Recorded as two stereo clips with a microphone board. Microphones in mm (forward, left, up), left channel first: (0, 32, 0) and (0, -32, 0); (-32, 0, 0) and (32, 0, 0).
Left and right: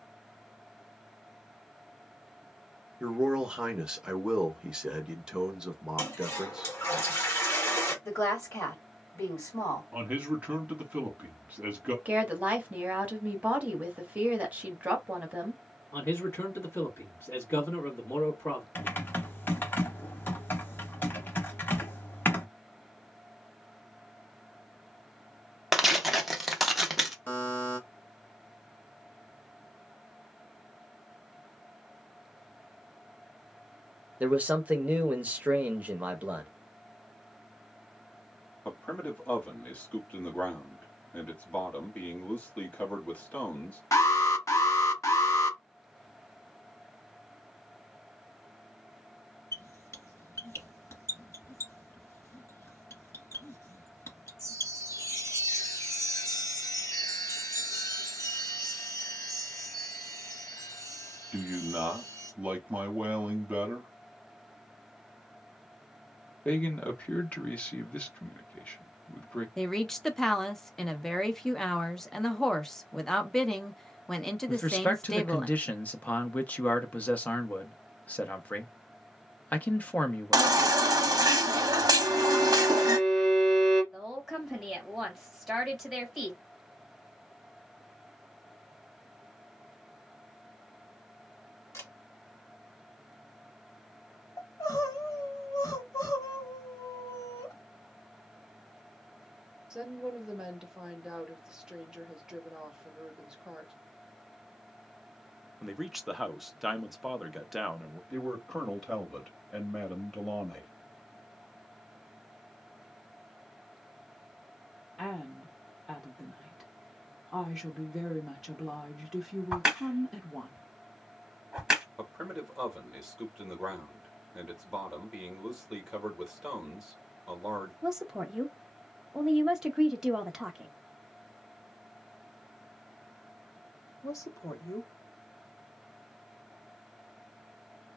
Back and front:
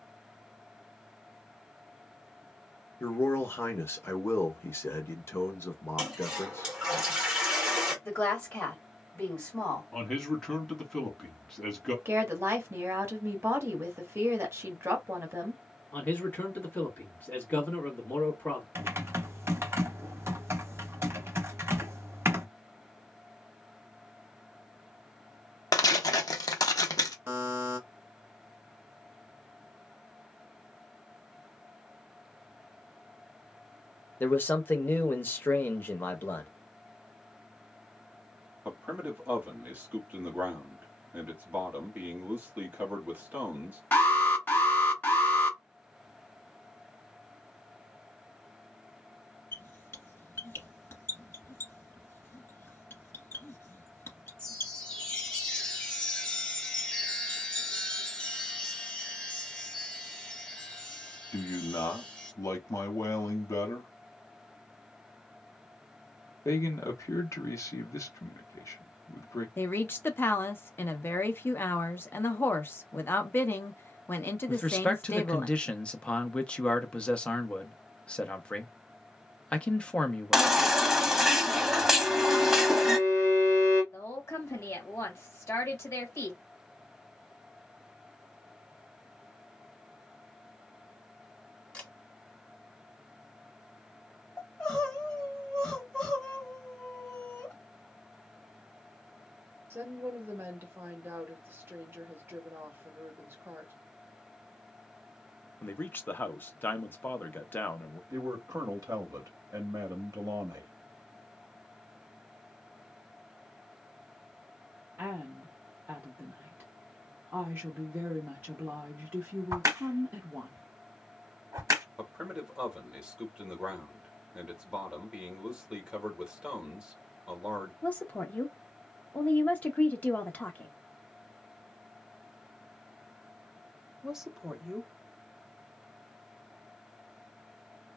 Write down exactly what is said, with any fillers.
"Your Royal Highness, I will," he said, in tones of mock deference. The glass cat, being small, on his return to the Philippines, as go- scared the life near out of me body with the fear that she'd drop one of them. On his return to the Philippines, as governor of the Moro province. There was something new and strange in my blood. A primitive oven is scooped in the ground, and its bottom being loosely covered with stones. Do you not like my wailing better? Fagin appeared to receive this communication with great... They reached the palace in a very few hours, and the horse, without bidding, went into the same stable. With respect to the conditions upon which you are to possess Arnwood, said Humphrey, I can inform you what... The whole company at once started to their feet. Send one of the men to find out if the stranger has driven off in Reuben's cart. When they reached the house, Diamond's father got down, and they were Colonel Talbot and Madame Delaunay. And, added the knight, I shall be very much obliged if you will come at once. A primitive oven is scooped in the ground, and its bottom being loosely covered with stones, a large... We'll support you. Only you must agree to do all the talking. We'll support you.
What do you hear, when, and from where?
3.0 s a man speaking: 160° right, 0.7 m
6.0 s a toilet flushing: 70° left, 1.2 m
8.1 s a woman speaking: 130° left, 1.6 m
9.9 s a man speaking: 110° right, 1.2 m
12.1 s a woman speaking: 35° right, 0.9 m
15.9 s a man speaking: 125° left, 1.8 m
18.8 s typing on a keyboard: 40° left, 0.5 m
25.7 s tearing paper: straight behind, 0.6 m
27.3 s a buzzer: 40° left, 0.9 m
34.2 s a man speaking: 140° right, 0.7 m
38.6 s a man speaking: 35° left, 1.2 m
43.9 s an alarm: 120° left, 0.9 m
49.5 s a squeak: 130° left, 1.6 m
54.4 s a chime: 110° left, 1.3 m
61.3 s a man speaking: 155° right, 0.9 m
66.5 s a man speaking: 155° left, 0.9 m
69.6 s a woman speaking: 170° left, 0.5 m
74.5 s a man speaking: 125° left, 0.5 m
80.3 s a baby crying: 85° right, 0.6 m
82.0 s a violin: 175° left, 1.4 m
83.9 s a woman speaking: 175° right, 1.4 m
91.7 s a camera shutter: 110° left, 1.5 m
94.4 s crying: 105° left, 1.1 m
99.7 s a woman speaking: 20° right, 0.8 m
105.6 s a man speaking: 175° right, 0.5 m
108.1 s a man speaking: 5° left, 0.7 m
115.0 s a woman speaking: 5° right, 0.7 m
119.5 s a crack: 15° right, 0.8 m
122.0 s a man speaking: 25° right, 1.1 m
127.8 s a woman speaking: 160° right, 0.6 m
134.0 s a woman speaking: 80° left, 0.9 m